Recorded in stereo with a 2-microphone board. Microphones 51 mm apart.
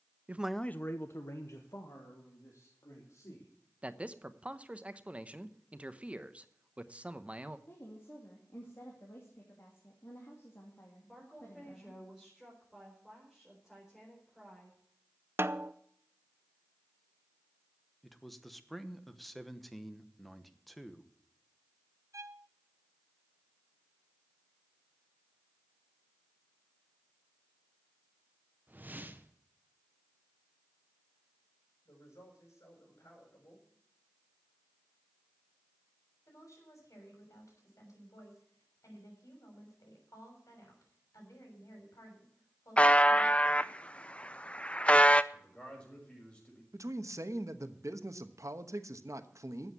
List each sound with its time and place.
0.3 s a man speaking: 35° right (ahead or behind), 0.6 m; by 3.5 s 80° left, 4 m
3.8 s a man speaking: 25° right (ahead or behind), 0.9 m
7.7 s a woman speaking: 50° left (ahead or behind), 2.5 m
11.0 s a woman speaking: centre (ahead or behind), 4.5 m
15.4 s a snare drum: 50° right (ahead or behind), 0.6 m
18.0 s a man speaking: centre (ahead or behind), 1.1 m
22.1 s a violin: 75° right (ahead or behind), 1.1 m
28.7 s a whoosh: 35° right (ahead or behind), 1.0 m
31.9 s a woman speaking: 70° left (ahead or behind), 8.5 m
36.3 s a woman speaking: 90° left, 6 m
42.8 s a buzzer: 25° left (ahead or behind), 0.5 m
45.3 s a man speaking: 20° left (ahead or behind), 6 m
46.7 s a man speaking: 80° right, 1.1 m